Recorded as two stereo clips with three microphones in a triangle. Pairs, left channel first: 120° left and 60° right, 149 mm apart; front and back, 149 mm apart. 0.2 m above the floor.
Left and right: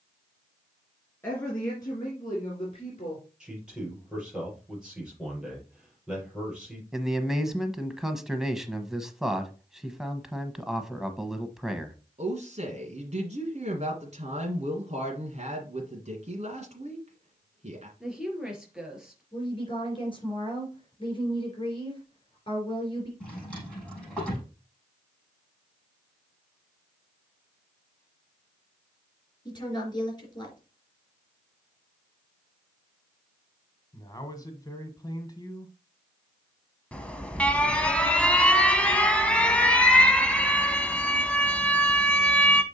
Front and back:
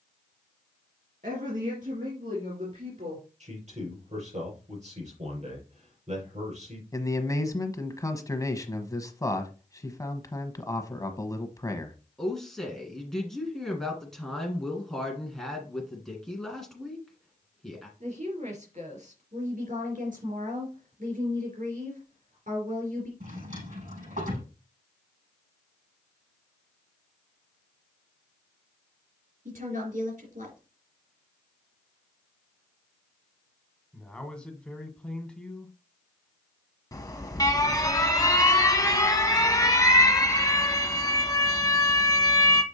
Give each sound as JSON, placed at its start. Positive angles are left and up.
{"t": 1.2, "sound": "a woman speaking", "azimuth_deg": -170, "distance_m": 2.5}
{"t": 3.4, "sound": "a man speaking", "azimuth_deg": -145, "distance_m": 5.5}
{"t": 6.9, "sound": "a man speaking", "azimuth_deg": 25, "distance_m": 1.0}
{"t": 12.2, "sound": "a woman speaking", "azimuth_deg": -85, "distance_m": 1.8}
{"t": 18.0, "sound": "a woman speaking", "azimuth_deg": -145, "distance_m": 3.0}
{"t": 19.3, "sound": "a woman speaking", "azimuth_deg": 170, "distance_m": 3.0}
{"t": 23.2, "sound": "a drawer", "azimuth_deg": -155, "distance_m": 6.0}
{"t": 29.4, "sound": "a woman speaking", "azimuth_deg": 175, "distance_m": 3.5}
{"t": 33.9, "sound": "a man speaking", "azimuth_deg": 80, "distance_m": 1.6}
{"t": 36.9, "sound": "an alarm", "azimuth_deg": 45, "distance_m": 0.9}